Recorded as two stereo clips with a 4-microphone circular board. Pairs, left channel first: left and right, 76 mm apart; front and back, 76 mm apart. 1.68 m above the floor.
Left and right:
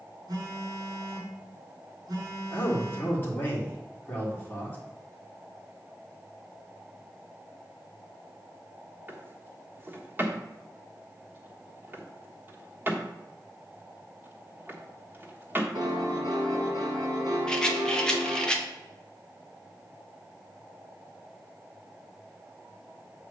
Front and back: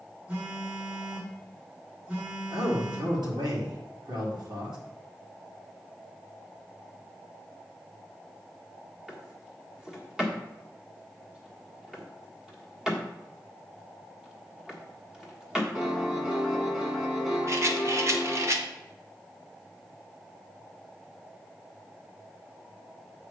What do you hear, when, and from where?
0.3 s a phone buzzing: 115° right, 4 m
2.5 s a man speaking: 155° left, 2.5 m
9.1 s a drawer: 105° right, 1.3 m
15.8 s a piano: 100° right, 2 m
17.5 s a rattle: 165° left, 0.9 m